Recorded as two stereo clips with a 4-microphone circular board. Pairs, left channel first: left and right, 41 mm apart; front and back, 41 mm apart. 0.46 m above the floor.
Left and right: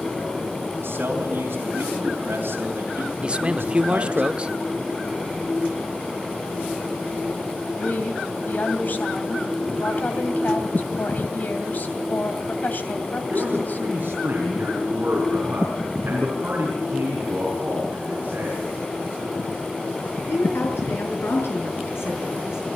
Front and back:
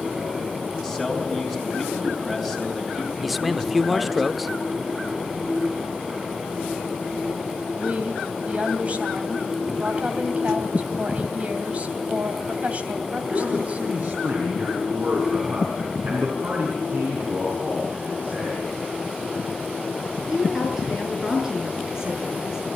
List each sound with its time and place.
0.8 s a man speaking: 100° right, 3.5 m
3.2 s a man speaking: 90° right, 0.8 m
7.8 s a woman speaking: 130° left, 3 m
13.3 s a man speaking: 135° right, 6 m
20.3 s a woman speaking: 105° left, 6 m